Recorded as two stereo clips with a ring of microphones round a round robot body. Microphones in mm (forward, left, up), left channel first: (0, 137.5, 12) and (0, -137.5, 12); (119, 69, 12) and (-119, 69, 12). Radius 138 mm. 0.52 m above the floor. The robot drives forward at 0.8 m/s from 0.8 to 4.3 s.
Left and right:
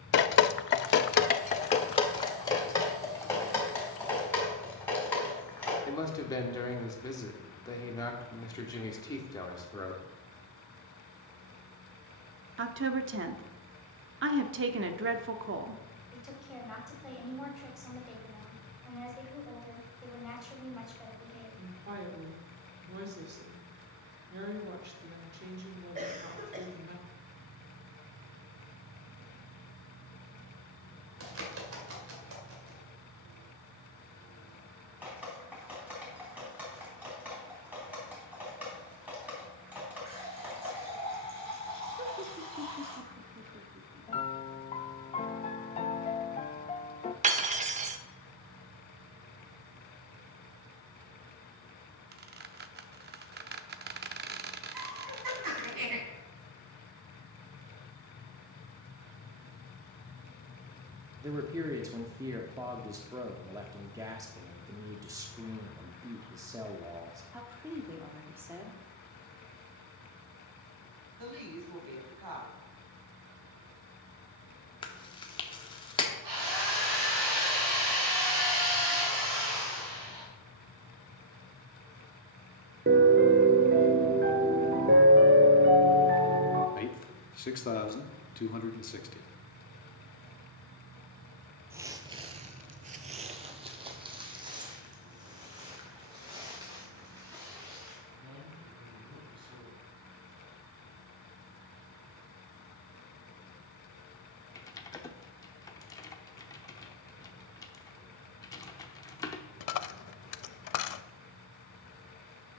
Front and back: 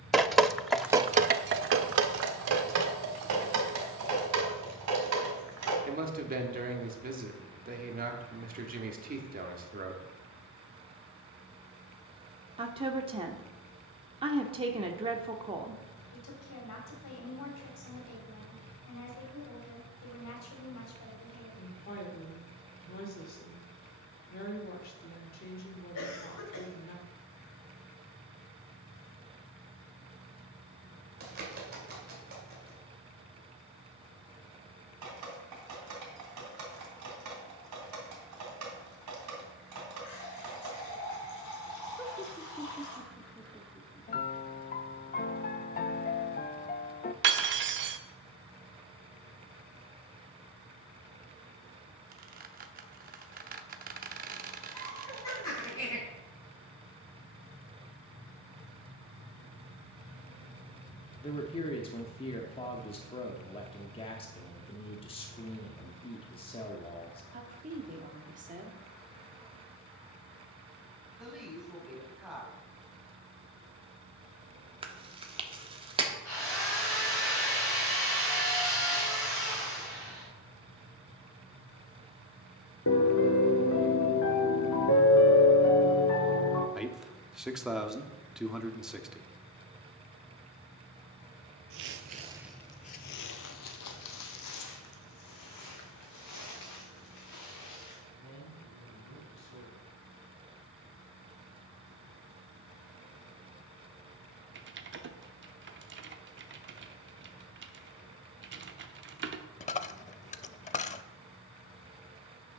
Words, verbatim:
It must have been during this visit that he knocked Mister Jimmy's teeth down his throat. October tenth. I have taken a dreadful cold. They took care not to play any more tricks on the day boy, and as they grew older, they were naturally much better behaved. And quietly, noiselessly, Mary watched the unchanging weather clock through the night. There were periods when fear clogged his throat and left him gasping with the need to scream and beat the cell walls. How pretty they are, he said. The leaves will be at the cottage. Eighth, six thousand two hundred sixty.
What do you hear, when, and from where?
0.1 s dripping: 90° left, 0.6 m; by 5.8 s 175° left, 3 m
5.9 s a man speaking: 160° left, 1.5 m
12.6 s a woman speaking: 115° right, 0.8 m
16.1 s a woman speaking: straight ahead, 3 m
21.6 s a woman speaking: 45° right, 1.8 m
25.9 s a cough: 25° right, 2 m
31.2 s a bird: 125° right, 2 m
35.0 s dripping: 175° right, 3.5 m
40.0 s a running tap: 20° right, 5 m
42.0 s laughter: 85° right, 0.9 m
44.1 s a piano: 35° left, 0.5 m
47.2 s cutlery clinking: 150° right, 0.7 m
52.1 s a squeak: 135° right, 0.6 m
54.7 s laughter: 80° right, 5 m
61.2 s a man speaking: 30° right, 1.0 m
67.3 s a woman speaking: 165° right, 1.3 m
71.2 s a woman speaking: 90° right, 3 m
74.8 s chewing: 140° left, 1.2 m
76.2 s a drill: 80° right, 5.5 m
82.9 s a piano: 35° right, 1.1 m
86.8 s a man speaking: 95° left, 1.0 m
91.7 s footsteps: 170° right, 0.7 m; by 98.0 s 10° right, 4 m
98.1 s a man speaking: 15° right, 4 m
104.5 s typing on a keyboard: 165° left, 0.8 m
109.6 s a dropped coin: 60° left, 0.5 m